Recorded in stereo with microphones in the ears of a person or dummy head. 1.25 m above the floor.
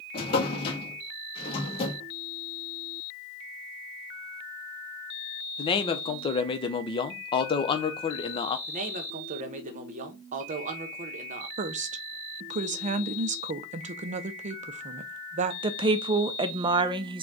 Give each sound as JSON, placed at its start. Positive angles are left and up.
{"t": 0.1, "sound": "a drawer", "side_deg": 30, "distance_m": 0.9}
{"t": 5.6, "sound": "a man speaking", "side_deg": 30, "distance_m": 0.7}
{"t": 8.7, "sound": "a man speaking", "side_deg": -45, "distance_m": 0.9}
{"t": 11.6, "sound": "a woman speaking", "side_deg": -40, "distance_m": 0.5}
{"t": 15.6, "sound": "a woman speaking", "side_deg": -25, "distance_m": 0.5}